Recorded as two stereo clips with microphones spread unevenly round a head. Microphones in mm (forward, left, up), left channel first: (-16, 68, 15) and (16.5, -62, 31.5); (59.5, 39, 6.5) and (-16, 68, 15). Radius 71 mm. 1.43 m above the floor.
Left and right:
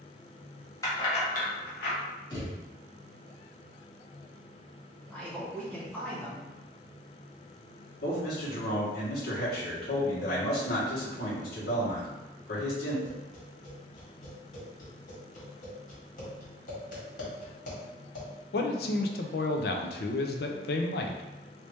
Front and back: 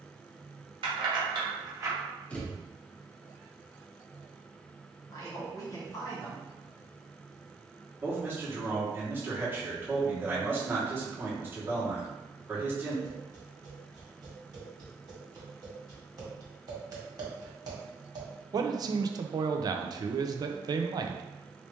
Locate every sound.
0.8 s keys jangling: 175° left, 0.9 m; by 2.0 s 110° left, 1.3 m
2.3 s a thud: 50° left, 1.2 m
5.1 s a man speaking: 25° left, 1.6 m
8.0 s a man speaking: 95° left, 1.7 m
13.1 s tapping: 130° left, 1.7 m
18.5 s a man speaking: 120° left, 0.6 m